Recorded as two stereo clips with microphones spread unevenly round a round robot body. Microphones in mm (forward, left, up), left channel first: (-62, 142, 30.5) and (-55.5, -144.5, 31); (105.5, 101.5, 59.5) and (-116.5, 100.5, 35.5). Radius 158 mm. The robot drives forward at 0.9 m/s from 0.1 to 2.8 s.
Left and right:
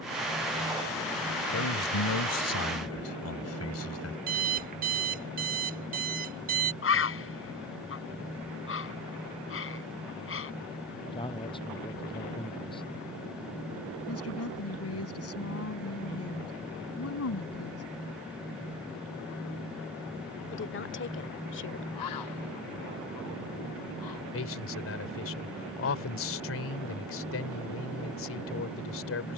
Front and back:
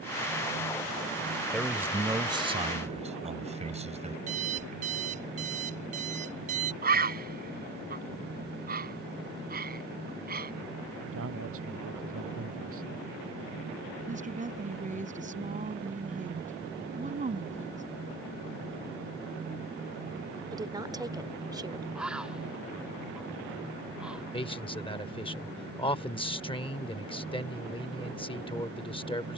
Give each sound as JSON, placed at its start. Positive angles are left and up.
{"t": 1.5, "sound": "a man speaking", "azimuth_deg": 95}
{"t": 4.3, "sound": "an alarm clock", "azimuth_deg": -140}
{"t": 6.8, "sound": "a bird", "azimuth_deg": 135}
{"t": 11.1, "sound": "a man speaking", "azimuth_deg": 165}
{"t": 14.1, "sound": "a woman speaking", "azimuth_deg": 125}
{"t": 20.5, "sound": "a woman speaking", "azimuth_deg": 120}
{"t": 21.9, "sound": "a bird", "azimuth_deg": 95}
{"t": 24.3, "sound": "a man speaking", "azimuth_deg": 65}